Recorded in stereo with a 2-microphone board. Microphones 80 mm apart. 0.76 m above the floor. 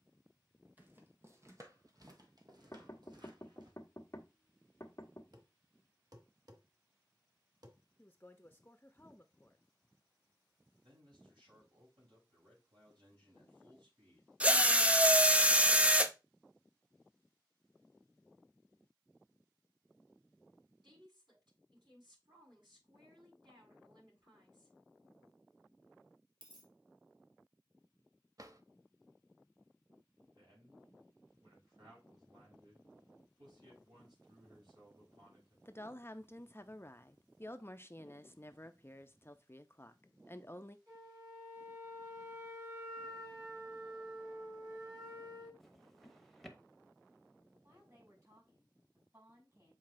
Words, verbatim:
He was going to escort her home, of course. Then Mister Sharp opened up the Red Cloud's engine at full speed. Davy slipped and came sprawling squarely down on the lemon pies. Then, when a trap was landed, Pussy at once threw herself upon it. The Dalhamptons have arrived. The old Marchioness never appears till three o'clock, and only... While they were talking, Fawn came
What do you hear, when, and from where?
0.8 s footsteps: 25° right (ahead or behind), 1.4 m; by 3.7 s 70° right (ahead or behind), 2 m
2.7 s knocking: 35° left (ahead or behind), 1.0 m
5.3 s a thud: 55° right (ahead or behind), 1.0 m
8.0 s a woman speaking: 25° left (ahead or behind), 0.6 m
10.8 s a man speaking: 75° right (ahead or behind), 6 m
14.4 s a drill: 15° right (ahead or behind), 0.5 m
20.8 s a woman speaking: 70° right (ahead or behind), 6.5 m
26.4 s a dropped coin: 65° right (ahead or behind), 1.7 m
28.4 s a drawer: 50° right (ahead or behind), 0.8 m
30.3 s a man speaking: 65° right (ahead or behind), 5 m
35.6 s a woman speaking: 30° left (ahead or behind), 0.5 m
40.9 s a flute: 60° right (ahead or behind), 5 m
45.6 s a drawer: centre (ahead or behind), 1.0 m
47.6 s a woman speaking: 45° right (ahead or behind), 5 m